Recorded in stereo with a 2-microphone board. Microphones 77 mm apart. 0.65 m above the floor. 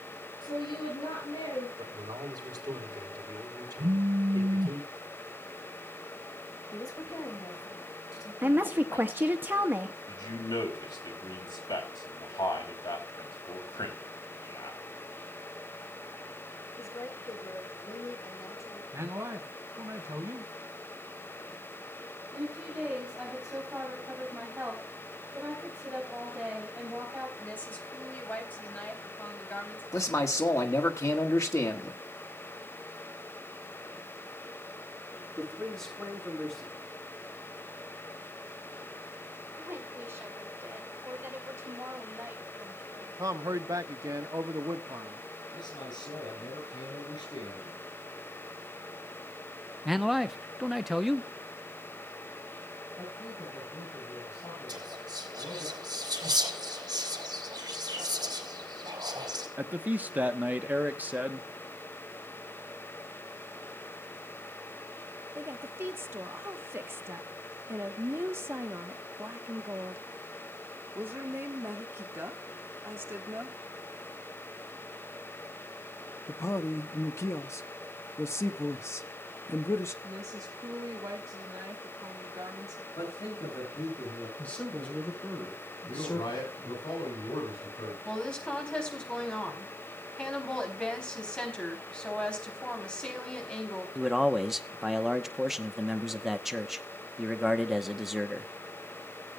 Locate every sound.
0.4 s a woman speaking: 80° left, 7.5 m
1.8 s a man speaking: 70° right (ahead or behind), 3 m
3.8 s a phone buzzing: 65° right (ahead or behind), 0.9 m
6.7 s a woman speaking: 55° left (ahead or behind), 4 m
8.4 s a woman speaking: 25° right (ahead or behind), 0.8 m
10.1 s a man speaking: 75° left (ahead or behind), 3.5 m
16.8 s a woman speaking: 45° left (ahead or behind), 1.4 m
18.9 s a man speaking: 40° right (ahead or behind), 3.5 m
22.3 s a woman speaking: 15° right (ahead or behind), 4 m
27.4 s a woman speaking: 25° left (ahead or behind), 3.5 m
29.9 s a man speaking: 45° left (ahead or behind), 1.6 m
35.4 s a man speaking: 10° left (ahead or behind), 6.5 m
39.6 s a woman speaking: 35° right (ahead or behind), 3 m
43.2 s a man speaking: 50° right (ahead or behind), 0.7 m
45.5 s a man speaking: 80° left, 7.5 m
49.9 s a man speaking: 5° right (ahead or behind), 0.5 m
53.0 s a man speaking: 55° left (ahead or behind), 9 m
54.7 s whispering: 75° right (ahead or behind), 3.5 m
59.6 s a man speaking: 25° right (ahead or behind), 0.8 m
65.3 s a woman speaking: 35° right (ahead or behind), 1.0 m
71.0 s a woman speaking: 30° right (ahead or behind), 1.4 m
76.3 s a man speaking: 35° left (ahead or behind), 0.7 m
80.0 s a woman speaking: 55° right (ahead or behind), 1.4 m
83.0 s a man speaking: 65° left (ahead or behind), 8 m
84.4 s a man speaking: 20° left (ahead or behind), 6.5 m
85.9 s a man speaking: 80° left, 7.5 m
88.0 s a woman speaking: 15° left (ahead or behind), 3.5 m
94.0 s a man speaking: 5° right (ahead or behind), 0.8 m